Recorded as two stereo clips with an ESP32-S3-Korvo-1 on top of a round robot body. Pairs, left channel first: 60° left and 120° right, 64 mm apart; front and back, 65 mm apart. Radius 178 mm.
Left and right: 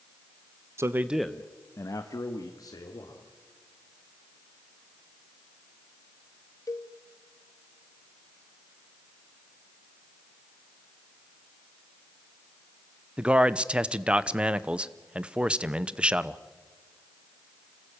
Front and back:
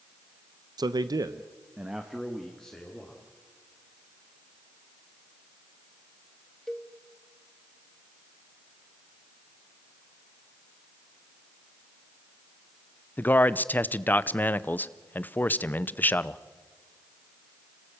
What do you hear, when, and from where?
0.8 s a man speaking: 165° right, 0.9 m; by 3.2 s 80° left, 3 m
6.7 s a cowbell: 80° left, 1.3 m
13.2 s a man speaking: 50° right, 1.0 m